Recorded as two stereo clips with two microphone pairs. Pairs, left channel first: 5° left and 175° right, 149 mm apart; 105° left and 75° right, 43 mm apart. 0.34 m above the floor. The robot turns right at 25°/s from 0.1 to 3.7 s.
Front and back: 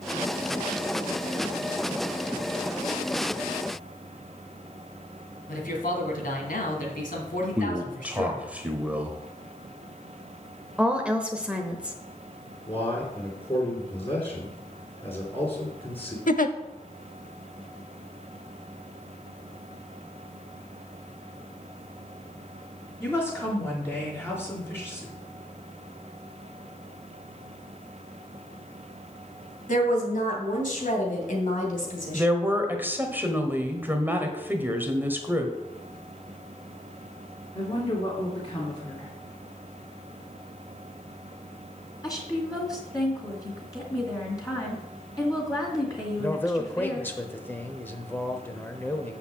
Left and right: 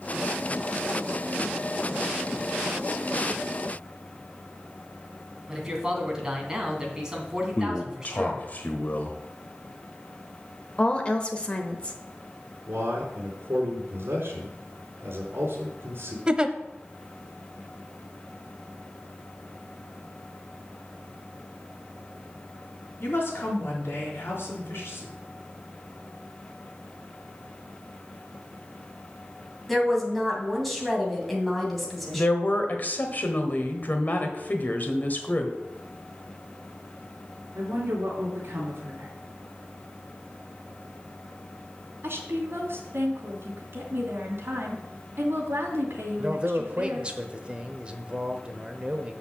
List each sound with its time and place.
5.5 s a man speaking: straight ahead, 2.5 m
7.6 s a man speaking: 110° left, 1.2 m
10.8 s a woman speaking: 115° left, 1.0 m
12.7 s a man speaking: 45° right, 3.5 m
16.3 s a giggle: 10° right, 0.7 m
23.0 s a woman speaking: 80° left, 4 m
29.7 s a woman speaking: 20° left, 2.5 m
32.1 s a woman speaking: 115° left, 1.5 m
37.5 s a woman speaking: 50° right, 3 m
42.0 s a woman speaking: 60° right, 2 m
46.2 s a man speaking: 60° right, 0.9 m